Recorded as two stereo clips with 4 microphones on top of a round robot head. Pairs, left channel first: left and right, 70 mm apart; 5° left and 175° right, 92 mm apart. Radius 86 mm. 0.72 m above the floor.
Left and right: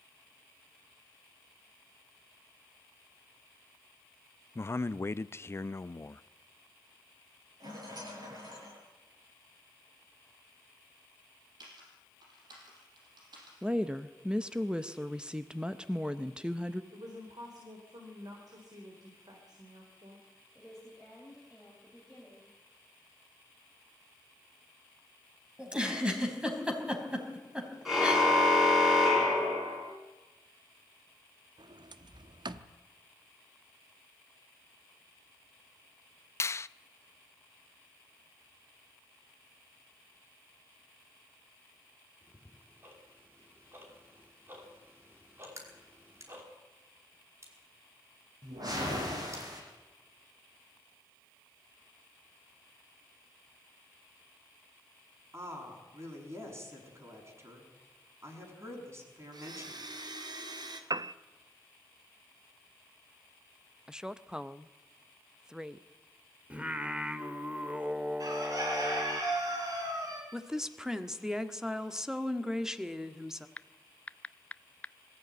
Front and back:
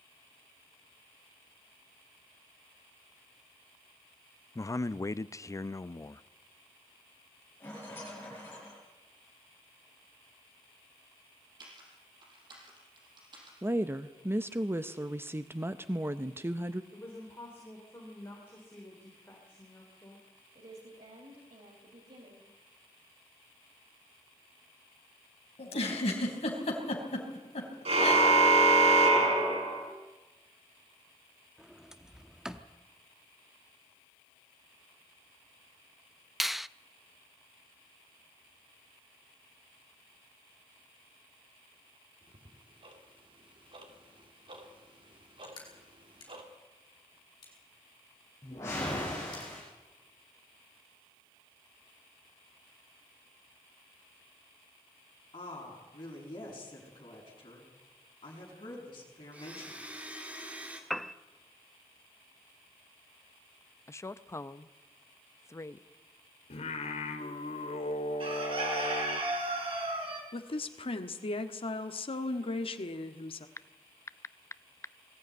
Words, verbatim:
Muhammad waited to hear no more. Later, Mister Whistler received much more than two hundred... It was impossible for me not to see the defects in your book. It is the end and the beginning. Ah, really, yes, said the coadjutor. I have heard this affair mentioned. A short poem, three. With this prince, the exile so ingratiated himself.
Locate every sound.
4.5 s a man speaking: 50° left, 0.6 m
7.6 s a rattle: 65° right, 8.5 m
11.6 s typing on a keyboard: 125° right, 5 m
13.6 s a woman speaking: 150° right, 0.8 m
16.9 s a woman speaking: 65° right, 4 m
20.6 s a woman speaking: 175° right, 4 m
25.6 s a giggle: 15° right, 4 m
27.9 s a car horn: 175° right, 5 m
31.6 s a sliding door: 90° right, 0.9 m
36.4 s a finger snap: 95° left, 0.6 m
42.2 s ticking: 150° right, 3 m
45.4 s crushing: 45° right, 7 m
48.4 s a whoosh: 65° right, 7.5 m
55.3 s a woman speaking: 40° right, 6.5 m
59.3 s a blender: 100° right, 2 m
60.9 s a piano: 85° right, 0.6 m
63.9 s a woman speaking: 20° right, 0.8 m
66.5 s singing: 15° right, 1.5 m
68.2 s a bird: 140° right, 4 m
70.3 s a woman speaking: 5° right, 1.5 m
73.6 s typing on a keyboard: 35° left, 0.5 m